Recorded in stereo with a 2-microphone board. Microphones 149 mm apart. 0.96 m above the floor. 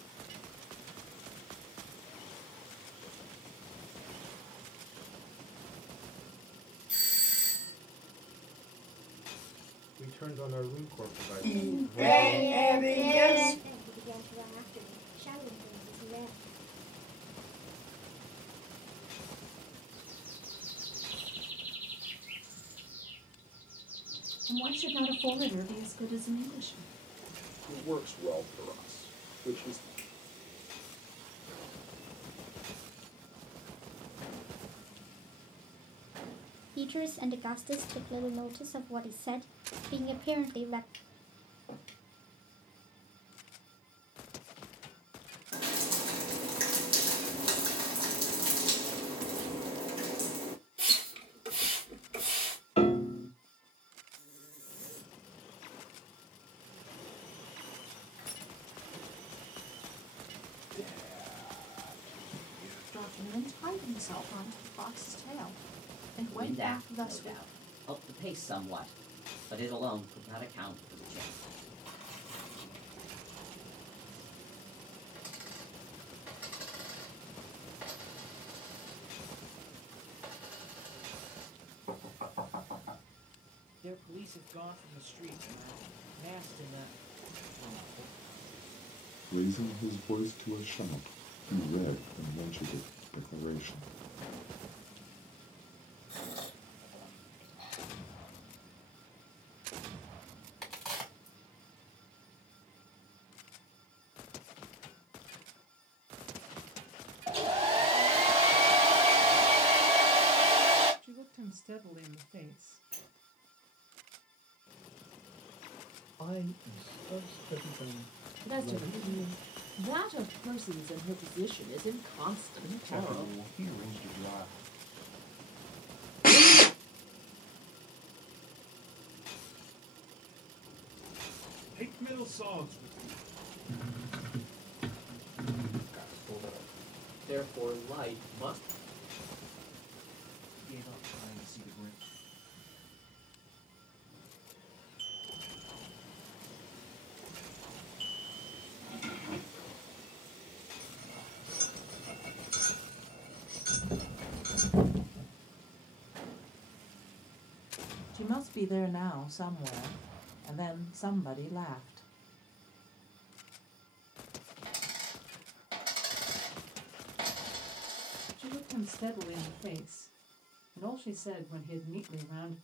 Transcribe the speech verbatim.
We turned on our room core provider. And he began to run after me, shouting things as he ran. And why should not a foreigner be as good as an Englishman? It works well for us, which is... Beatrice and Augustus took little notice of what he said, being apparently wrapped. Dorfman tied himself onto the fox's tail and went back thus no doubt helped the pace somewhat, but it alone could not account for the change. Their police have gone from the streets and are massed in the... Raising his voice to a shout, he read the mentioned declaration. She looked him steadily in the face. I discussed everything. That's everything. That of persons in her position is in constant peril. He arranged a drive. Take middle saws with you. Therefore, light must. Gave up trying to see the grim. She must be there now, somewhere. And then somebody laughed. She looked him steadily in the face, and all she said when he had neatly rounded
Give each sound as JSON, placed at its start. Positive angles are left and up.
{"t": 6.9, "sound": "a doorbell", "side_deg": -10, "distance_m": 1.2}
{"t": 10.0, "sound": "a man speaking", "side_deg": 10, "distance_m": 0.8}
{"t": 11.4, "sound": "singing", "side_deg": 15, "distance_m": 0.5}
{"t": 13.6, "sound": "a woman speaking", "side_deg": -60, "distance_m": 1.4}
{"t": 19.9, "sound": "a bird", "side_deg": -10, "distance_m": 0.8}
{"t": 24.5, "sound": "a woman speaking", "side_deg": -50, "distance_m": 1.3}
{"t": 27.7, "sound": "a man speaking", "side_deg": -10, "distance_m": 1.8}
{"t": 30.0, "sound": "a finger snap", "side_deg": -60, "distance_m": 1.3}
{"t": 36.8, "sound": "a woman speaking", "side_deg": -35, "distance_m": 0.5}
{"t": 40.9, "sound": "tapping", "side_deg": 55, "distance_m": 1.0}
{"t": 45.5, "sound": "dripping", "side_deg": -35, "distance_m": 1.6}
{"t": 50.8, "sound": "a splash", "side_deg": -40, "distance_m": 2.5}
{"t": 52.8, "sound": "a piano", "side_deg": 45, "distance_m": 0.6}
{"t": 54.1, "sound": "a zipper", "side_deg": 5, "distance_m": 1.7}
{"t": 58.2, "sound": "crushing", "side_deg": 65, "distance_m": 1.2}
{"t": 60.7, "sound": "whispering", "side_deg": 15, "distance_m": 0.7}
{"t": 62.9, "sound": "a woman speaking", "side_deg": 20, "distance_m": 1.1}
{"t": 66.3, "sound": "a man speaking", "side_deg": -30, "distance_m": 1.6}
{"t": 71.8, "sound": "tearing paper", "side_deg": -45, "distance_m": 2.5}
{"t": 75.2, "sound": "a dropped coin", "side_deg": -10, "distance_m": 2.0}
{"t": 81.9, "sound": "knocking", "side_deg": -60, "distance_m": 2.0}
{"t": 83.8, "sound": "a man speaking", "side_deg": -50, "distance_m": 1.0}
{"t": 89.3, "sound": "a man speaking", "side_deg": 55, "distance_m": 0.7}
{"t": 96.1, "sound": "a gasp", "side_deg": -45, "distance_m": 2.5}
{"t": 100.6, "sound": "a crack", "side_deg": 0, "distance_m": 2.5}
{"t": 107.3, "sound": "a hair dryer", "side_deg": -40, "distance_m": 1.4}
{"t": 111.0, "sound": "a woman speaking", "side_deg": -60, "distance_m": 0.7}
{"t": 112.9, "sound": "a sliding door", "side_deg": -40, "distance_m": 2.5}
{"t": 116.2, "sound": "a man speaking", "side_deg": 35, "distance_m": 1.1}
{"t": 118.5, "sound": "a woman speaking", "side_deg": -30, "distance_m": 0.7}
{"t": 122.6, "sound": "a man speaking", "side_deg": 65, "distance_m": 1.3}
{"t": 126.2, "sound": "a drill", "side_deg": 70, "distance_m": 0.8}
{"t": 131.8, "sound": "a man speaking", "side_deg": -65, "distance_m": 1.3}
{"t": 133.7, "sound": "cutlery clinking", "side_deg": -5, "distance_m": 0.6}
{"t": 135.9, "sound": "a man speaking", "side_deg": -15, "distance_m": 1.1}
{"t": 137.3, "sound": "a man speaking", "side_deg": -25, "distance_m": 2.5}
{"t": 138.7, "sound": "a sliding door", "side_deg": 20, "distance_m": 0.5}
{"t": 140.6, "sound": "a man speaking", "side_deg": 25, "distance_m": 1.5}
{"t": 142.0, "sound": "a chime", "side_deg": -45, "distance_m": 2.5}
{"t": 148.8, "sound": "a drawer", "side_deg": -50, "distance_m": 1.4}
{"t": 150.8, "sound": "cutlery clinking", "side_deg": -90, "distance_m": 1.5}
{"t": 153.7, "sound": "breathing", "side_deg": -25, "distance_m": 1.2}
{"t": 158.1, "sound": "a woman speaking", "side_deg": 20, "distance_m": 0.6}
{"t": 164.7, "sound": "a dropped coin", "side_deg": -35, "distance_m": 2.5}
{"t": 168.4, "sound": "a woman speaking", "side_deg": -30, "distance_m": 1.9}